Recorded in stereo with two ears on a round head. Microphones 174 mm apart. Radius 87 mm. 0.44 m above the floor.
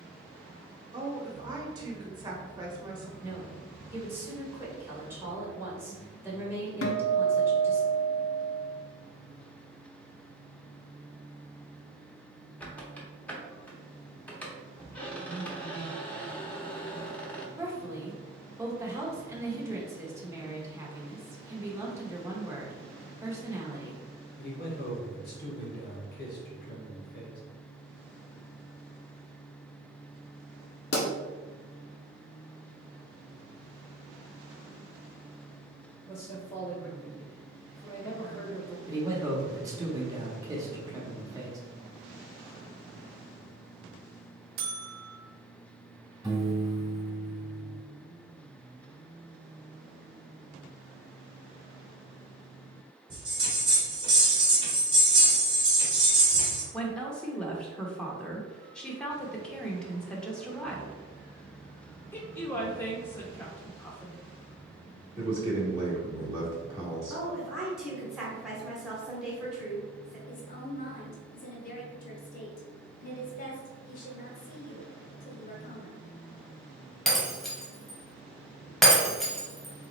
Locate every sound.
0.9 s a woman speaking: 25° right (ahead or behind), 1.3 m
3.2 s a woman speaking: 15° right (ahead or behind), 1.6 m
6.8 s a guitar: 75° left (ahead or behind), 0.7 m
12.6 s a squeak: 5° left (ahead or behind), 0.7 m
17.6 s a woman speaking: 15° right (ahead or behind), 1.0 m
24.4 s a man speaking: 55° left (ahead or behind), 1.9 m
30.9 s a pop: 60° left (ahead or behind), 1.4 m
36.1 s a man speaking: 15° left (ahead or behind), 1.4 m
38.9 s a man speaking: 15° right (ahead or behind), 0.9 m
44.6 s a buzzer: 50° right (ahead or behind), 0.7 m
46.2 s a piano: 20° right (ahead or behind), 1.4 m
53.1 s a bell: 25° right (ahead or behind), 1.6 m
56.7 s a woman speaking: 5° left (ahead or behind), 0.8 m
62.1 s a woman speaking: 10° left (ahead or behind), 0.7 m
65.2 s a man speaking: 20° right (ahead or behind), 1.4 m
67.1 s a woman speaking: 5° right (ahead or behind), 1.4 m
70.3 s a woman speaking: 40° left (ahead or behind), 1.1 m
77.1 s breaking glass: centre (ahead or behind), 1.2 m